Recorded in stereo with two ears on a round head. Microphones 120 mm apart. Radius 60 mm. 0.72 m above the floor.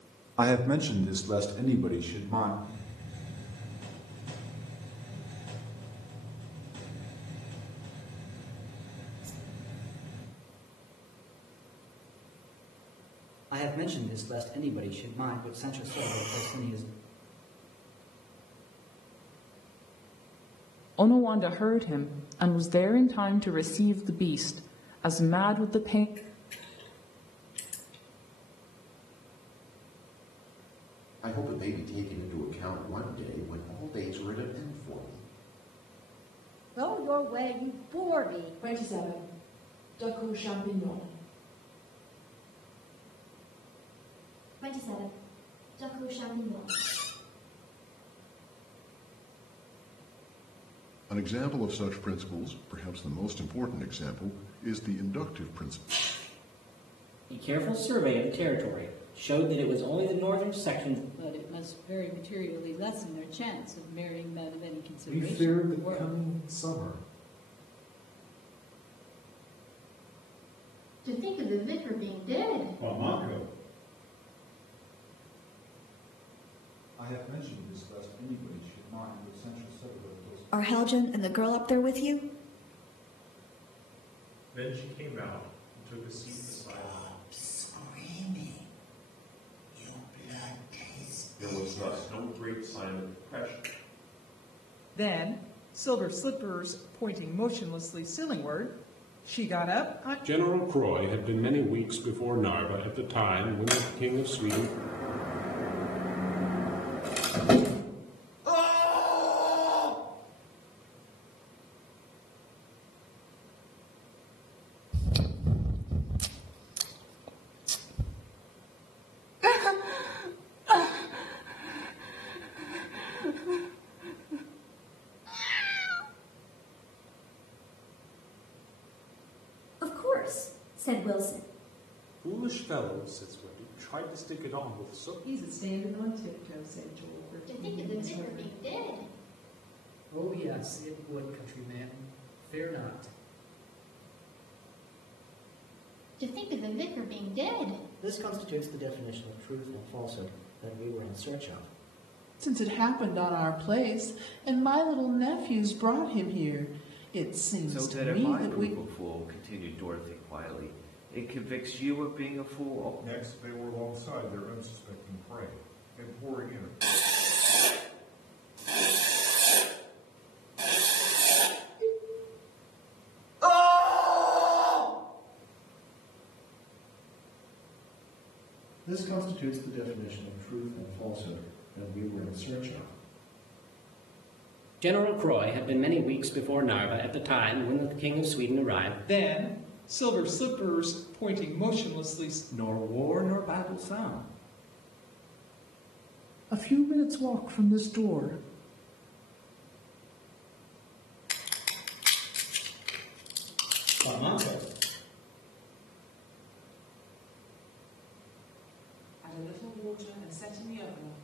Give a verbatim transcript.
I have mentioned this lest anybody should mind. I have mentioned this lest anybody should mind what Sancho said about Destinia's. Onawandah heard him and was there in time to receive the beast, as mad with the pain. I hope it may be taken into account one day when all days are at an end for me. Go your way, you bore me. twenty-seven. Duck au champignon. twenty-seven. Duck au champignon. An example of such principles, perhaps the most important example, is the inductive principle. A careful survey of the territory showed that it was only the northern section. But it must very materially lessen their chance of marrying men of any consideration. We fear the coming summer. To think of the vicar being dead. Well, Marco. I have mentioned this lest anybody should mind what Sancho said about those. Are Haljan and the girl up there with you? Then she came out and took a seat beside him. Stop screaming. Your blood tastes. There was thus no great sign of depression. Then, Silver Slippers pointing motionlessly ceilingward, she got up. I General Croy had been many weeks before Narva at the time when the King of Sweden. Said Wilson. Foolish fellow, said Swinton, tried to stick it on with so. He's a standing on tiptoe, said Joel. To think of the vicar being dead. Oh, yes, it would, countryman. Fear not. To think of the vicar being dead. This constitutes the definition of truth and falsehood that we were in search of. Since it happened on our place, and my little nephews brought him here, it seems so to me that we... So a fool, continued Dorothy quietly. It convicts you of being a fool. Next, they were alongside their unsuspecting prey, and pouring in. Oh! This constitutes the definition of truth and falsehood that we were in search of. General Croy had been many weeks before Narva at the time when the King of Sweden arrived. Then, Silver Slippers pointing motionlessly. Nor war nor battle sound. A few minutes' walk from this door. At a little water and set in the oven.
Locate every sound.
0.4 s a man speaking: 25° right (ahead or behind), 0.7 m; by 2.5 s 30° right (ahead or behind), 1.9 m
2.6 s a hiss: 40° right (ahead or behind), 5.5 m
9.2 s a whoosh: 80° right, 2.5 m
13.5 s a man speaking: 60° right (ahead or behind), 1.7 m
15.8 s breathing: 50° right (ahead or behind), 4 m
21.0 s a woman speaking: 25° left (ahead or behind), 0.6 m
26.2 s a camera shutter: 55° left (ahead or behind), 2.0 m
31.2 s a man speaking: 35° left (ahead or behind), 1.7 m
36.8 s a woman speaking: 30° right (ahead or behind), 1.1 m
38.6 s a woman speaking: 10° left (ahead or behind), 2.5 m
44.6 s a woman speaking: 35° right (ahead or behind), 7.5 m
46.7 s a cupboard door: 50° left (ahead or behind), 1.3 m
51.1 s a man speaking: 5° left (ahead or behind), 0.8 m
55.9 s a splash: 45° right (ahead or behind), 7 m
57.3 s a man speaking: 40° right (ahead or behind), 1.5 m
61.1 s a woman speaking: 50° left (ahead or behind), 1.2 m
65.1 s a man speaking: 20° left (ahead or behind), 1.5 m
71.0 s a woman speaking: 25° right (ahead or behind), 7 m
72.8 s a man speaking: 30° right (ahead or behind), 4.5 m
77.0 s a man speaking: 35° right (ahead or behind), 4 m
80.5 s a woman speaking: 50° left (ahead or behind), 0.8 m
84.5 s a man speaking: 20° right (ahead or behind), 7.5 m
86.3 s whispering: 75° left (ahead or behind), 4 m
91.4 s a man speaking: centre (ahead or behind), 4 m
93.6 s a finger snap: 25° right (ahead or behind), 7 m
95.0 s a woman speaking: 20° left (ahead or behind), 0.8 m
100.3 s a man speaking: 40° right (ahead or behind), 1.3 m
103.7 s a sliding door: centre (ahead or behind), 3.5 m
108.5 s a scream: 55° left (ahead or behind), 0.8 m
114.9 s chewing: 35° right (ahead or behind), 0.6 m
119.4 s a gasp: 15° right (ahead or behind), 0.6 m
125.3 s a cat meowing: 10° left (ahead or behind), 0.5 m
129.8 s a woman speaking: 30° left (ahead or behind), 1.3 m
132.2 s a man speaking: 25° right (ahead or behind), 1.6 m
135.2 s a woman speaking: 35° right (ahead or behind), 7 m
137.5 s a woman speaking: 50° left (ahead or behind), 3.5 m
140.1 s a man speaking: 80° right, 2.5 m
146.2 s a woman speaking: 40° right (ahead or behind), 1.4 m
148.0 s a man speaking: 45° right (ahead or behind), 1.8 m
152.4 s a woman speaking: 40° right (ahead or behind), 1.1 m
157.7 s a man speaking: 10° right (ahead or behind), 1.2 m
163.0 s a man speaking: 20° right (ahead or behind), 3 m
166.8 s writing: 35° right (ahead or behind), 1.2 m
171.8 s a cowbell: 25° right (ahead or behind), 6.5 m
173.4 s a scream: 10° right (ahead or behind), 3.5 m
178.9 s a man speaking: 60° left (ahead or behind), 4.5 m
184.8 s a man speaking: 60° right (ahead or behind), 1.2 m
189.1 s a woman speaking: 55° left (ahead or behind), 1.6 m
192.5 s a man speaking: 55° left (ahead or behind), 1.1 m
196.5 s a woman speaking: 20° right (ahead or behind), 1.1 m
201.3 s a crack: 75° left (ahead or behind), 1.6 m
204.0 s a man speaking: 75° left (ahead or behind), 2.5 m
209.2 s a woman speaking: 20° left (ahead or behind), 6 m